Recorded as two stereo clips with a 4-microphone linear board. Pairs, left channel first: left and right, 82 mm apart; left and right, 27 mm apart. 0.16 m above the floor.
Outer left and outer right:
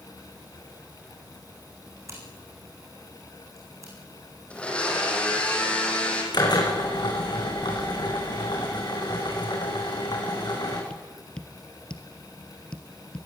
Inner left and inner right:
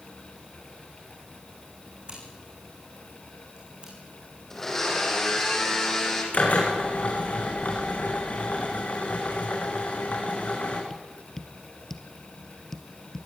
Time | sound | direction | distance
2.1 | scissors | 35° right (ahead or behind) | 8 m
4.5 | a blender | 15° left (ahead or behind) | 5.5 m
6.3 | a drill | 60° left (ahead or behind) | 7.5 m
10.9 | tapping | 10° left (ahead or behind) | 1.6 m